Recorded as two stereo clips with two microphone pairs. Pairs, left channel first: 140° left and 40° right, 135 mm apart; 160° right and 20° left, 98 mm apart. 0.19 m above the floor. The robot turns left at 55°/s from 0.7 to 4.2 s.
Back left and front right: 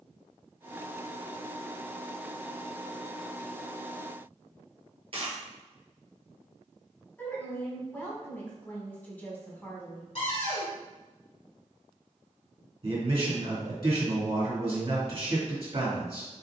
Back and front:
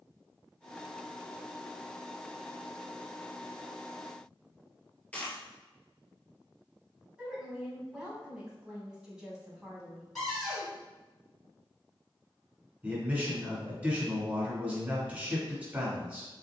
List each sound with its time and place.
5.1 s a dropped coin: 85° right, 1.0 m
7.2 s a woman speaking: 90° left, 1.2 m
10.2 s a cupboard door: 110° left, 1.4 m
12.8 s a man speaking: 50° right, 1.4 m